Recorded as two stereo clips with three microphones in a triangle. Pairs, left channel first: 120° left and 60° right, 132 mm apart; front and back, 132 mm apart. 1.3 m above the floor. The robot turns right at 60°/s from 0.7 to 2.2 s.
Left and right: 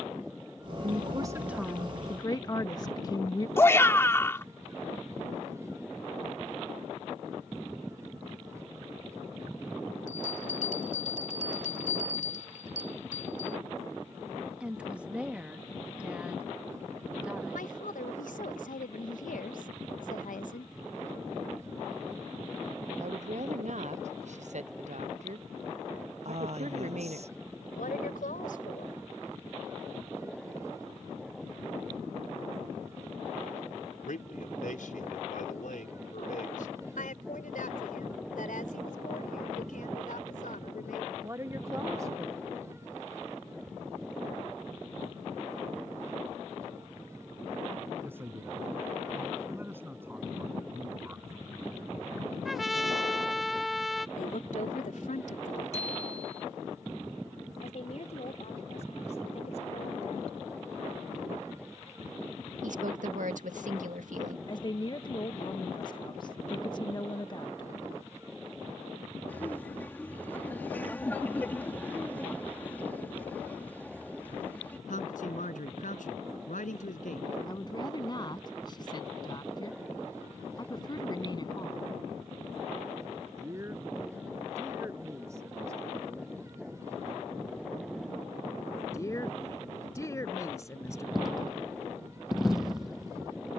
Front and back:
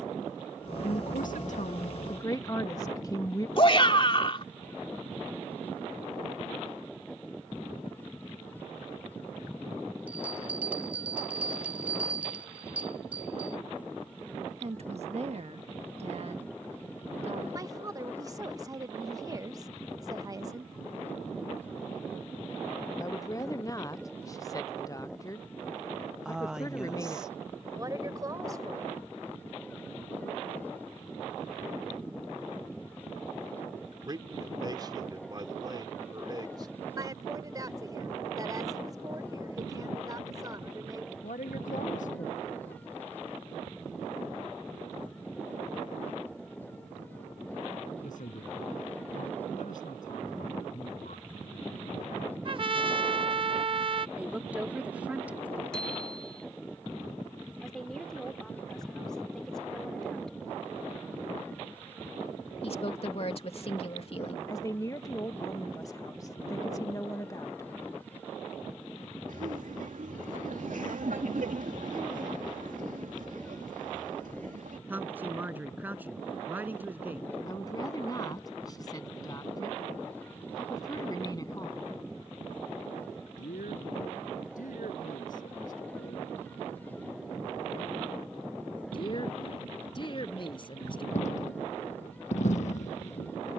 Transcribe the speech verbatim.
In the course of time, the great artist became really... Booyah! And 'twas there, Dad died. My father will be so excited when he hears, said Hyacinth. I would rather not, she said to the doctor. I ah, prefer to yes. remain at... What are your claws for? Written emaciated by the laying of her eggs. I had pointed out to him that as he was born here, the cat without his arm remained. What are your claws for? Listen, dear. Let us not talk about it more. They looked over the front of them. As they neared the old omnibus house, they could spot one down. He spoke the words with singular feeling. As they neared the old omnibus house, they could see no one about. Tom could see Marjorie crouching, riding to his gate. I would rather not, she said to the doctor. I prefer to remain at home. Dear, dear niece, Mister Byrne. Dear, dear niece, said Mister Byrne.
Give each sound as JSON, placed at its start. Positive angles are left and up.
{"t": 0.8, "sound": "a woman speaking", "azimuth_deg": -20}
{"t": 3.6, "sound": "a shout", "azimuth_deg": 50}
{"t": 10.1, "sound": "a bell", "azimuth_deg": 100}
{"t": 14.6, "sound": "a woman speaking", "azimuth_deg": -140}
{"t": 17.5, "sound": "a woman speaking", "azimuth_deg": 120}
{"t": 23.0, "sound": "a woman speaking", "azimuth_deg": -60}
{"t": 26.2, "sound": "a woman speaking", "azimuth_deg": -95}
{"t": 27.8, "sound": "a woman speaking", "azimuth_deg": 115}
{"t": 34.1, "sound": "a man speaking", "azimuth_deg": 120}
{"t": 37.0, "sound": "a woman speaking", "azimuth_deg": 120}
{"t": 41.2, "sound": "a woman speaking", "azimuth_deg": 5}
{"t": 48.0, "sound": "a man speaking", "azimuth_deg": 15}
{"t": 52.5, "sound": "a trumpet", "azimuth_deg": -150}
{"t": 54.2, "sound": "a woman speaking", "azimuth_deg": 100}
{"t": 55.7, "sound": "a bicycle bell", "azimuth_deg": 85}
{"t": 57.6, "sound": "a woman speaking", "azimuth_deg": 85}
{"t": 62.6, "sound": "a woman speaking", "azimuth_deg": -45}
{"t": 64.5, "sound": "a woman speaking", "azimuth_deg": 65}
{"t": 69.3, "sound": "laughter", "azimuth_deg": -165}
{"t": 74.9, "sound": "a man speaking", "azimuth_deg": 105}
{"t": 77.5, "sound": "a woman speaking", "azimuth_deg": 60}
{"t": 83.4, "sound": "a woman speaking", "azimuth_deg": 10}
{"t": 88.9, "sound": "a woman speaking", "azimuth_deg": 50}
{"t": 91.2, "sound": "a dropped coin", "azimuth_deg": 25}